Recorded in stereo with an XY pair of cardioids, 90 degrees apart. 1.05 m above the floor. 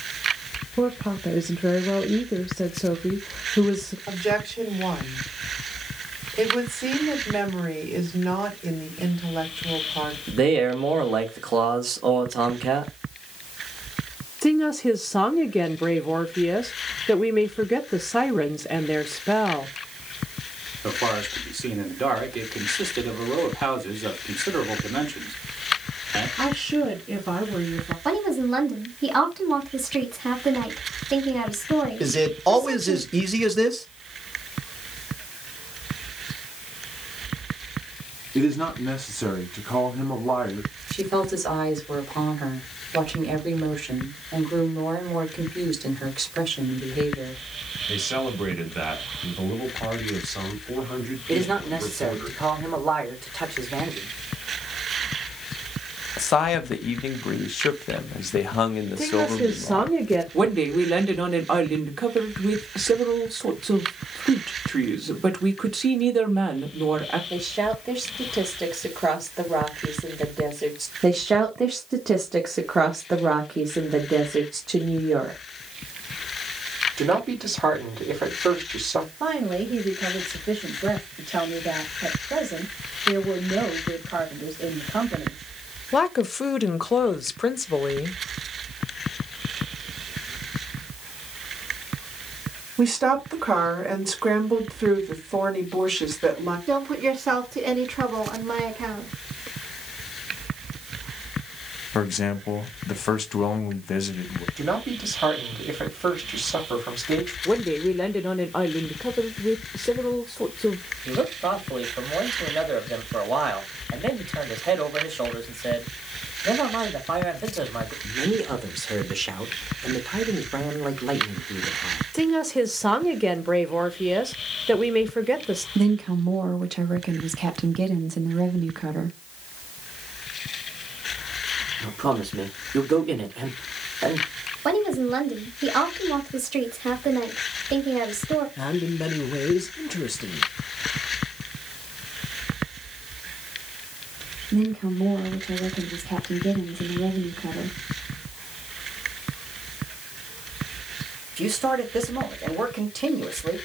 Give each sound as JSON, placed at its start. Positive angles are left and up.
{"t": 0.8, "sound": "a woman speaking", "azimuth_deg": 0, "distance_m": 0.8}
{"t": 4.1, "sound": "a woman speaking", "azimuth_deg": -50, "distance_m": 3.0}
{"t": 10.3, "sound": "a man speaking", "azimuth_deg": -65, "distance_m": 1.2}
{"t": 14.4, "sound": "a woman speaking", "azimuth_deg": 0, "distance_m": 0.6}
{"t": 20.8, "sound": "a man speaking", "azimuth_deg": -45, "distance_m": 1.8}
{"t": 26.4, "sound": "a woman speaking", "azimuth_deg": -25, "distance_m": 2.5}
{"t": 28.1, "sound": "a woman speaking", "azimuth_deg": -30, "distance_m": 2.5}
{"t": 32.0, "sound": "a man speaking", "azimuth_deg": -15, "distance_m": 1.2}
{"t": 38.4, "sound": "a man speaking", "azimuth_deg": -15, "distance_m": 1.6}
{"t": 40.9, "sound": "a woman speaking", "azimuth_deg": -50, "distance_m": 2.5}
{"t": 47.9, "sound": "a man speaking", "azimuth_deg": -40, "distance_m": 3.0}
{"t": 51.3, "sound": "a man speaking", "azimuth_deg": -45, "distance_m": 2.5}
{"t": 56.2, "sound": "a man speaking", "azimuth_deg": 70, "distance_m": 0.7}
{"t": 59.0, "sound": "a woman speaking", "azimuth_deg": -20, "distance_m": 1.0}
{"t": 60.3, "sound": "a woman speaking", "azimuth_deg": -40, "distance_m": 1.4}
{"t": 67.3, "sound": "a woman speaking", "azimuth_deg": -25, "distance_m": 3.0}
{"t": 71.0, "sound": "a woman speaking", "azimuth_deg": -35, "distance_m": 1.0}
{"t": 77.0, "sound": "a man speaking", "azimuth_deg": -35, "distance_m": 2.5}
{"t": 79.2, "sound": "a woman speaking", "azimuth_deg": -40, "distance_m": 1.9}
{"t": 85.9, "sound": "a woman speaking", "azimuth_deg": 45, "distance_m": 0.6}
{"t": 92.8, "sound": "a woman speaking", "azimuth_deg": -35, "distance_m": 1.8}
{"t": 96.7, "sound": "a woman speaking", "azimuth_deg": -65, "distance_m": 2.0}
{"t": 102.0, "sound": "a man speaking", "azimuth_deg": 65, "distance_m": 0.8}
{"t": 104.6, "sound": "a man speaking", "azimuth_deg": -35, "distance_m": 2.5}
{"t": 107.5, "sound": "a woman speaking", "azimuth_deg": 15, "distance_m": 0.6}
{"t": 111.1, "sound": "a man speaking", "azimuth_deg": -35, "distance_m": 2.0}
{"t": 118.0, "sound": "a man speaking", "azimuth_deg": -35, "distance_m": 1.3}
{"t": 122.1, "sound": "a woman speaking", "azimuth_deg": -10, "distance_m": 0.8}
{"t": 125.8, "sound": "a woman speaking", "azimuth_deg": -50, "distance_m": 0.9}
{"t": 131.8, "sound": "a man speaking", "azimuth_deg": -60, "distance_m": 2.5}
{"t": 134.7, "sound": "a woman speaking", "azimuth_deg": -70, "distance_m": 1.6}
{"t": 138.6, "sound": "a man speaking", "azimuth_deg": 40, "distance_m": 0.6}
{"t": 144.5, "sound": "a woman speaking", "azimuth_deg": -40, "distance_m": 1.7}
{"t": 151.4, "sound": "a man speaking", "azimuth_deg": -65, "distance_m": 1.7}